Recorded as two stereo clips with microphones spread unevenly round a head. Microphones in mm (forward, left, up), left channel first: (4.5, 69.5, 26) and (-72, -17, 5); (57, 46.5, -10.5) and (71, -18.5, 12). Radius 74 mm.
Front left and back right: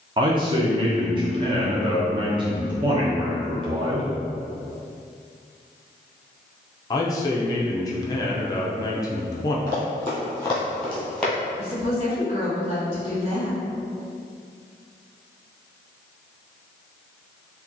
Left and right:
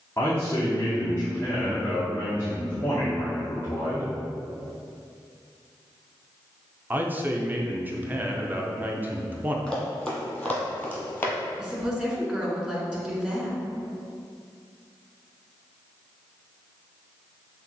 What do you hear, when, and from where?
0.2 s a man speaking: straight behind, 0.7 m
6.9 s a man speaking: 5° right, 0.6 m
9.7 s running footsteps: straight ahead, 1.7 m; by 11.4 s 50° left, 1.2 m
11.6 s a woman speaking: 5° right, 1.7 m